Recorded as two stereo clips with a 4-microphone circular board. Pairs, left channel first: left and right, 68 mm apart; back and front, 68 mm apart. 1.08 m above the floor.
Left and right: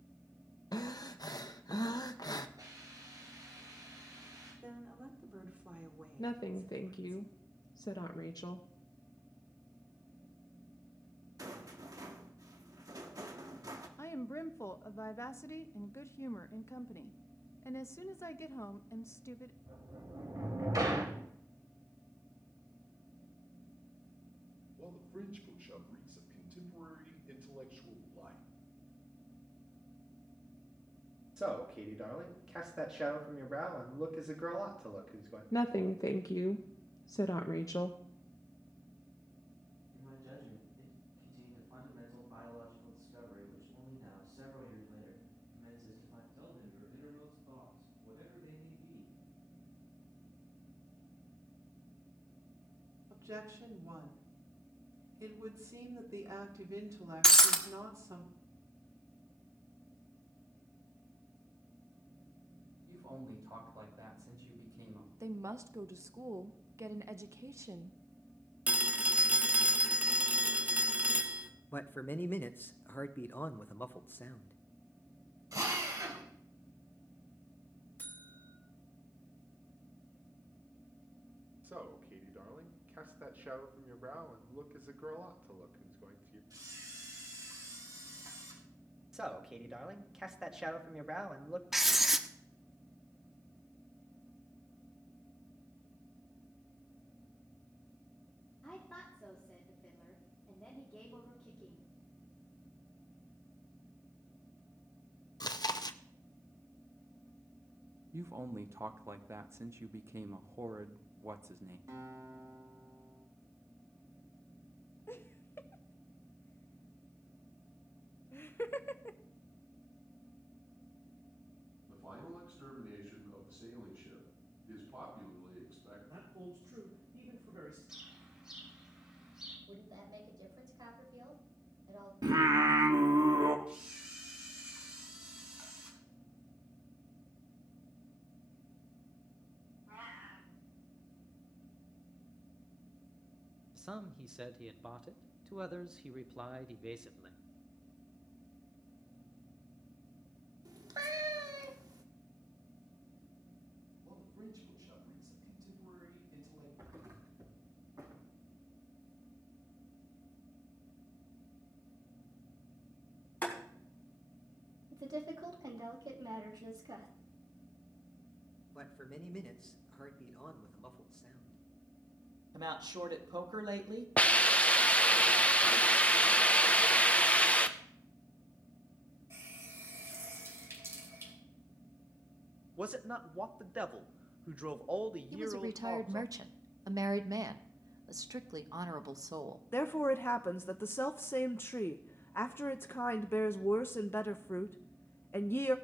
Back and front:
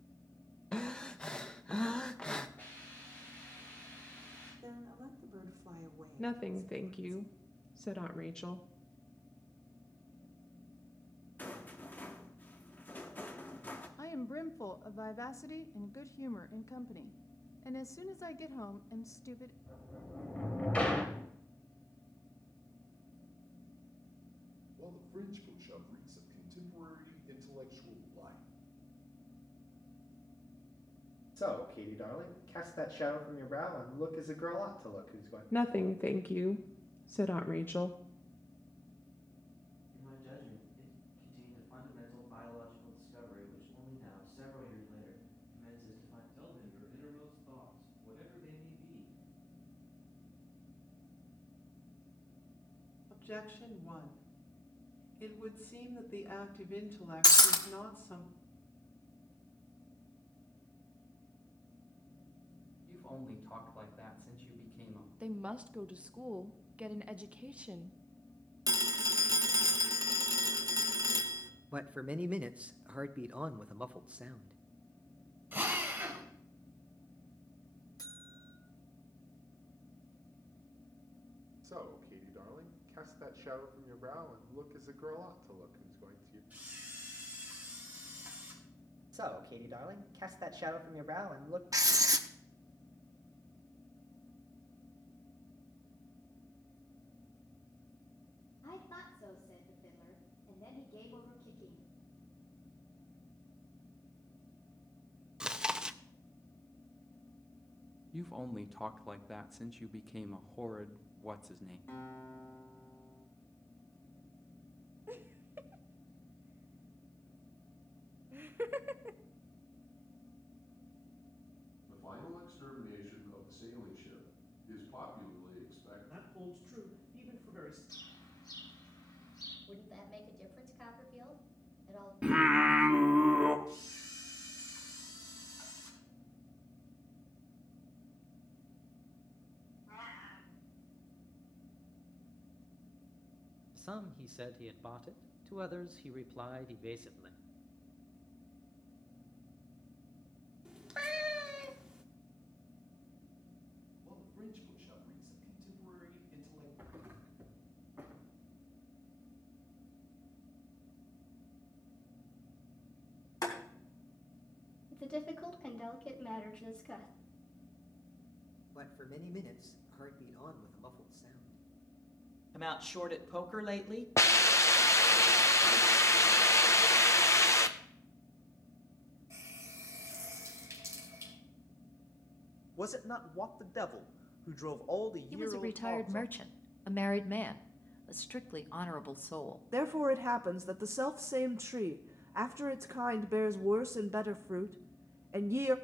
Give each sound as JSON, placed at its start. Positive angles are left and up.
{"t": 0.7, "sound": "breathing", "azimuth_deg": 100, "distance_m": 0.7}
{"t": 2.6, "sound": "a hiss", "azimuth_deg": -115, "distance_m": 9.5}
{"t": 4.6, "sound": "a woman speaking", "azimuth_deg": -20, "distance_m": 2.5}
{"t": 6.2, "sound": "a woman speaking", "azimuth_deg": 100, "distance_m": 0.7}
{"t": 11.4, "sound": "a rattle", "azimuth_deg": -120, "distance_m": 1.4}
{"t": 14.0, "sound": "a woman speaking", "azimuth_deg": 140, "distance_m": 0.6}
{"t": 19.7, "sound": "a sliding door", "azimuth_deg": -110, "distance_m": 2.5}
{"t": 24.8, "sound": "a man speaking", "azimuth_deg": -20, "distance_m": 4.0}
{"t": 31.4, "sound": "a man speaking", "azimuth_deg": -170, "distance_m": 1.8}
{"t": 35.5, "sound": "a woman speaking", "azimuth_deg": 120, "distance_m": 0.6}
{"t": 39.9, "sound": "a man speaking", "azimuth_deg": -120, "distance_m": 8.5}
{"t": 46.3, "sound": "a man speaking", "azimuth_deg": -100, "distance_m": 9.0}
{"t": 53.1, "sound": "a woman speaking", "azimuth_deg": -125, "distance_m": 2.5}
{"t": 57.2, "sound": "breaking glass", "azimuth_deg": 170, "distance_m": 1.5}
{"t": 62.9, "sound": "a man speaking", "azimuth_deg": -115, "distance_m": 5.0}
{"t": 65.2, "sound": "a woman speaking", "azimuth_deg": -65, "distance_m": 0.8}
{"t": 68.7, "sound": "a phone ringing", "azimuth_deg": -20, "distance_m": 1.1}
{"t": 71.7, "sound": "a man speaking", "azimuth_deg": 60, "distance_m": 0.7}
{"t": 75.5, "sound": "a drill", "azimuth_deg": -60, "distance_m": 3.0}
{"t": 78.0, "sound": "a buzzer", "azimuth_deg": 150, "distance_m": 1.6}
{"t": 81.6, "sound": "a man speaking", "azimuth_deg": -25, "distance_m": 1.6}
{"t": 86.5, "sound": "a camera shutter", "azimuth_deg": -65, "distance_m": 4.0}
{"t": 89.1, "sound": "a man speaking", "azimuth_deg": -5, "distance_m": 1.6}
{"t": 91.7, "sound": "writing", "azimuth_deg": -5, "distance_m": 0.8}
{"t": 98.6, "sound": "a woman speaking", "azimuth_deg": 170, "distance_m": 2.5}
{"t": 105.4, "sound": "chewing", "azimuth_deg": 80, "distance_m": 0.6}
{"t": 108.1, "sound": "a man speaking", "azimuth_deg": -90, "distance_m": 0.9}
{"t": 111.9, "sound": "a guitar", "azimuth_deg": -125, "distance_m": 2.5}
{"t": 115.1, "sound": "laughter", "azimuth_deg": 50, "distance_m": 0.8}
{"t": 121.9, "sound": "a man speaking", "azimuth_deg": -145, "distance_m": 6.5}
{"t": 126.1, "sound": "a man speaking", "azimuth_deg": -80, "distance_m": 3.0}
{"t": 127.9, "sound": "a bird", "azimuth_deg": -165, "distance_m": 7.0}
{"t": 129.7, "sound": "a woman speaking", "azimuth_deg": -95, "distance_m": 4.0}
{"t": 132.2, "sound": "singing", "azimuth_deg": -75, "distance_m": 1.3}
{"t": 133.7, "sound": "a camera shutter", "azimuth_deg": -160, "distance_m": 4.5}
{"t": 139.9, "sound": "a cat meowing", "azimuth_deg": -150, "distance_m": 9.0}
{"t": 143.8, "sound": "a man speaking", "azimuth_deg": -25, "distance_m": 0.6}
{"t": 150.7, "sound": "a cat meowing", "azimuth_deg": -80, "distance_m": 1.1}
{"t": 154.0, "sound": "a man speaking", "azimuth_deg": -80, "distance_m": 7.0}
{"t": 156.8, "sound": "a thud", "azimuth_deg": -60, "distance_m": 4.5}
{"t": 163.4, "sound": "boiling", "azimuth_deg": 155, "distance_m": 3.5}
{"t": 164.9, "sound": "a woman speaking", "azimuth_deg": -105, "distance_m": 2.5}
{"t": 168.7, "sound": "a man speaking", "azimuth_deg": 170, "distance_m": 1.6}
{"t": 172.5, "sound": "a man speaking", "azimuth_deg": -95, "distance_m": 1.2}
{"t": 174.2, "sound": "a hiss", "azimuth_deg": 155, "distance_m": 0.7}
{"t": 179.3, "sound": "a running tap", "azimuth_deg": -40, "distance_m": 3.0}
{"t": 182.8, "sound": "a man speaking", "azimuth_deg": -155, "distance_m": 0.9}
{"t": 185.3, "sound": "a woman speaking", "azimuth_deg": -120, "distance_m": 0.8}
{"t": 189.7, "sound": "a woman speaking", "azimuth_deg": 40, "distance_m": 0.6}